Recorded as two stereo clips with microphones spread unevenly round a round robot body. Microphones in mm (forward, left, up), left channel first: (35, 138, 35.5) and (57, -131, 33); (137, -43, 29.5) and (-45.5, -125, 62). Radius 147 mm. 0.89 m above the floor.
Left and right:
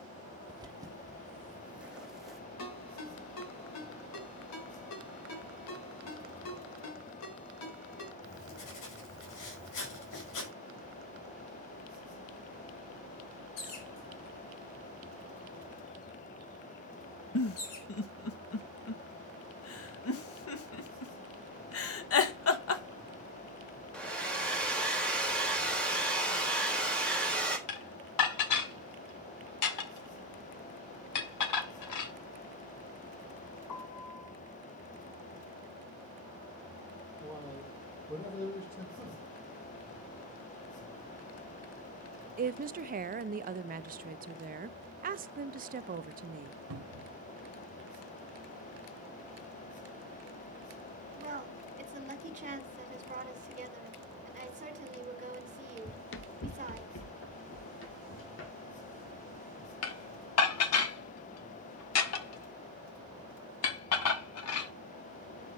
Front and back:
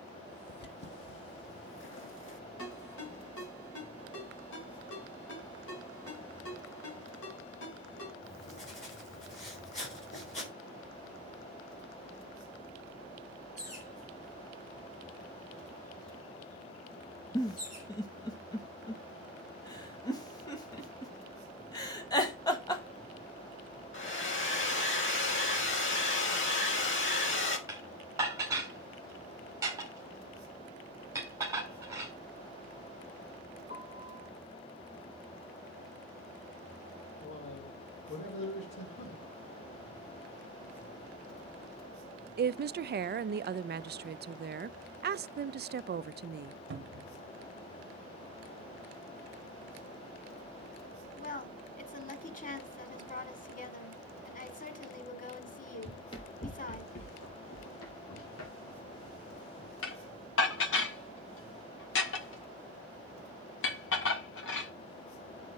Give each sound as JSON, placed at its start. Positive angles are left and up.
{"t": 0.5, "sound": "footsteps", "azimuth_deg": -10, "distance_m": 2.0}
{"t": 2.6, "sound": "a ringtone", "azimuth_deg": 65, "distance_m": 5.0}
{"t": 8.2, "sound": "writing", "azimuth_deg": 85, "distance_m": 6.0}
{"t": 13.6, "sound": "a bird", "azimuth_deg": 115, "distance_m": 4.5}
{"t": 17.4, "sound": "a giggle", "azimuth_deg": 85, "distance_m": 1.2}
{"t": 23.9, "sound": "a hair dryer", "azimuth_deg": 10, "distance_m": 3.5}
{"t": 27.7, "sound": "dishes clattering", "azimuth_deg": 125, "distance_m": 1.7}
{"t": 33.7, "sound": "a piano", "azimuth_deg": 85, "distance_m": 1.8}
{"t": 37.2, "sound": "a man speaking", "azimuth_deg": 15, "distance_m": 3.5}
{"t": 42.4, "sound": "a woman speaking", "azimuth_deg": -130, "distance_m": 0.5}
{"t": 46.7, "sound": "a cupboard door", "azimuth_deg": -130, "distance_m": 0.9}
{"t": 51.2, "sound": "a woman speaking", "azimuth_deg": -20, "distance_m": 2.5}
{"t": 55.9, "sound": "running footsteps", "azimuth_deg": 135, "distance_m": 1.0}
{"t": 59.8, "sound": "dishes clattering", "azimuth_deg": 65, "distance_m": 1.4}